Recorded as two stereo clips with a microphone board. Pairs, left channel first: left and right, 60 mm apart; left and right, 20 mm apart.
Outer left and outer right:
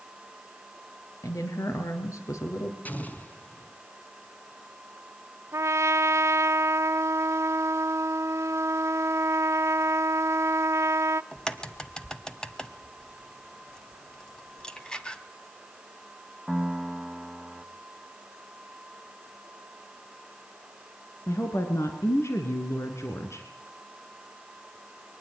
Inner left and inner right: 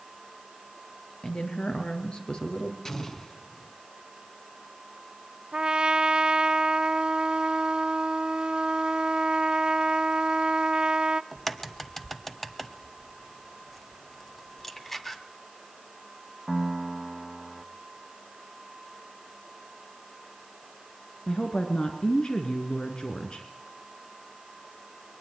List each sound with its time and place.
1.2 s a woman speaking: 60° left (ahead or behind), 4 m
2.9 s an explosion: 30° left (ahead or behind), 1.8 m
5.5 s a trumpet: 50° right (ahead or behind), 0.6 m
11.3 s a crack: 15° left (ahead or behind), 1.3 m
16.5 s a piano: 5° right (ahead or behind), 1.2 m
21.3 s a woman speaking: 50° left (ahead or behind), 2.5 m